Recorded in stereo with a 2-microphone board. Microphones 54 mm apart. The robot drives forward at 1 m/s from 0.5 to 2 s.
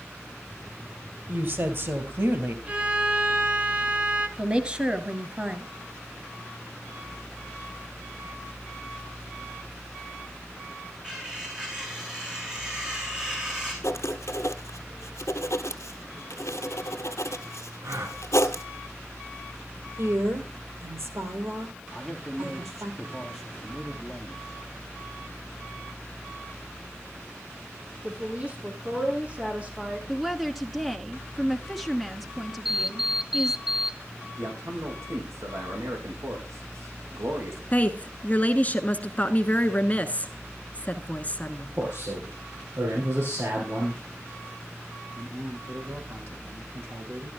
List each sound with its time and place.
1.3 s a woman speaking: 40° right (ahead or behind), 3 m; by 2.5 s 50° right (ahead or behind), 2.5 m
2.6 s a violin: 25° right (ahead or behind), 1.7 m
4.4 s a woman speaking: 20° right (ahead or behind), 1.7 m
11.0 s cutlery clinking: 15° right (ahead or behind), 5.5 m
13.8 s writing: 65° left (ahead or behind), 1.4 m
17.8 s a gasp: 65° right (ahead or behind), 4 m
20.0 s a woman speaking: 60° right (ahead or behind), 3 m
21.9 s a man speaking: centre (ahead or behind), 2.5 m
28.0 s a woman speaking: 30° right (ahead or behind), 5 m
30.1 s a woman speaking: 5° right (ahead or behind), 1.1 m
32.6 s an alarm clock: 10° right (ahead or behind), 0.6 m
34.4 s a man speaking: 70° right (ahead or behind), 6.5 m
37.7 s a woman speaking: 30° left (ahead or behind), 1.2 m
41.8 s a man speaking: 50° right (ahead or behind), 5.5 m
45.1 s a man speaking: 60° right (ahead or behind), 5.5 m